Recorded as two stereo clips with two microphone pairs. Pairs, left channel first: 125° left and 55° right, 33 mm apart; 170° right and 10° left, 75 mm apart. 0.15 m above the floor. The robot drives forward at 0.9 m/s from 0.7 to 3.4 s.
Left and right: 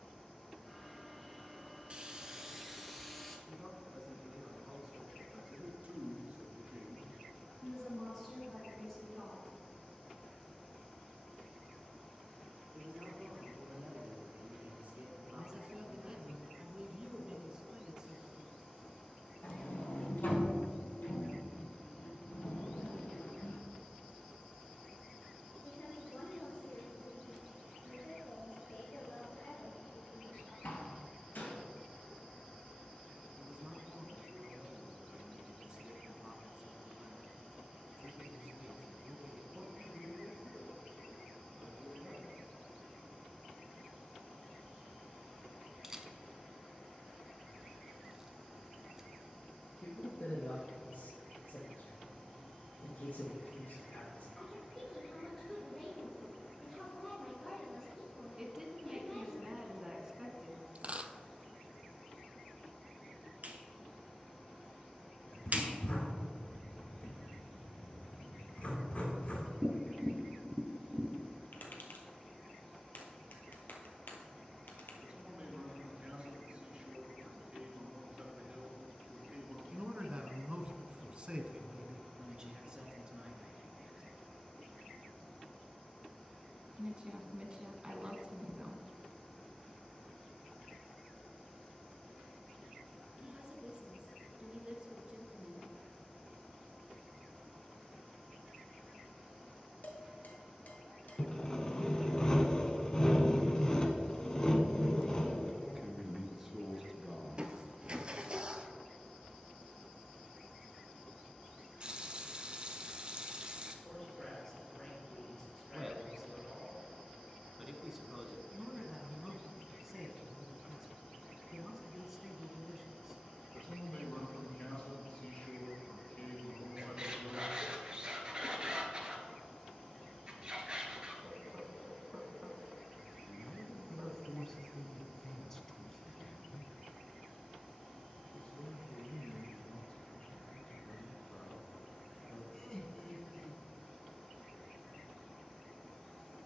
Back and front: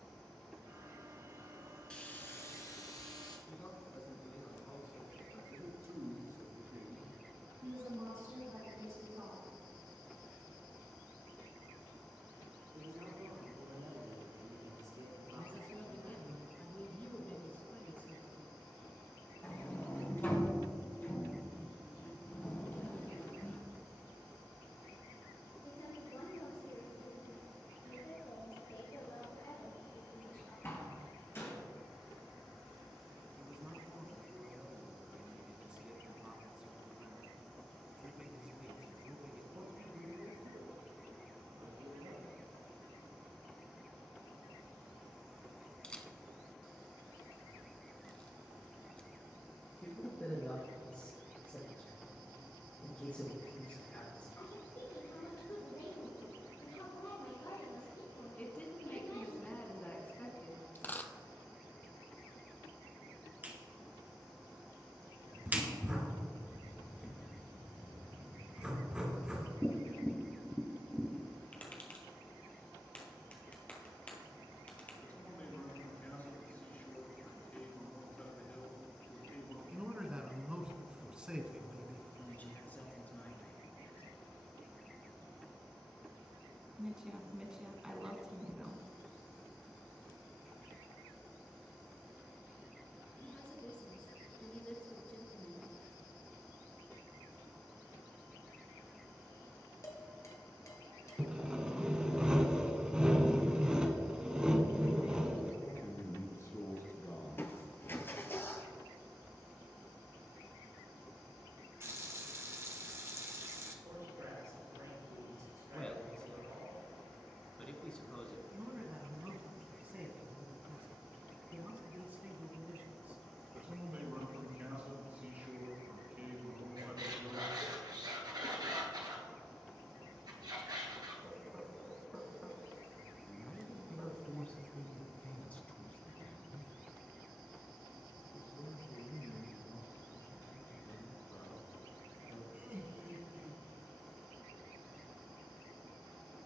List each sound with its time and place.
1.9 s frying: 100° right, 1.1 m; by 3.4 s 150° right, 1.8 m
3.5 s a man speaking: 145° right, 1.7 m
5.5 s a man speaking: 30° right, 2.5 m
7.6 s a woman speaking: 40° left, 3 m
12.7 s a man speaking: 30° right, 3.5 m
15.3 s a man speaking: 115° right, 1.6 m
19.4 s a sliding door: 125° left, 2.5 m
25.6 s a woman speaking: 145° left, 2.5 m
30.6 s a door slam: 135° left, 2.5 m
33.4 s a man speaking: 55° right, 1.4 m
39.5 s a man speaking: 10° left, 2.5 m
45.8 s a camera shutter: 115° right, 0.9 m
49.8 s a man speaking: 125° left, 2.5 m
54.4 s a woman speaking: 155° right, 2.5 m
58.4 s a woman speaking: 120° right, 2 m
60.8 s a dropped coin: 105° right, 0.7 m
63.4 s a clap: 50° right, 1.7 m
65.3 s writing: 85° left, 3 m
69.6 s tapping: 85° right, 1.2 m
71.5 s tapping: 115° left, 1.9 m
75.0 s a man speaking: 110° right, 3 m
79.7 s a man speaking: 60° right, 1.2 m
82.2 s a man speaking: 110° right, 2 m
86.8 s a woman speaking: 65° right, 1.5 m
93.2 s a woman speaking: 105° right, 2 m
99.8 s dishes clattering: 150° left, 1.6 m
101.2 s sawing: 75° left, 1.1 m
105.6 s a man speaking: 130° right, 2.0 m
107.3 s crushing: 115° right, 0.9 m
111.8 s a running tap: 15° right, 1.0 m
113.8 s a man speaking: 50° left, 4 m
115.7 s a man speaking: 120° right, 1.2 m
118.5 s a man speaking: 15° left, 1.4 m
123.5 s a man speaking: 75° left, 3 m
126.8 s a squeak: straight ahead, 1.7 m
131.2 s knocking: 65° right, 2.5 m
133.3 s a man speaking: 165° left, 1.1 m
138.2 s a man speaking: 170° left, 1.5 m
142.5 s laughter: 60° left, 1.6 m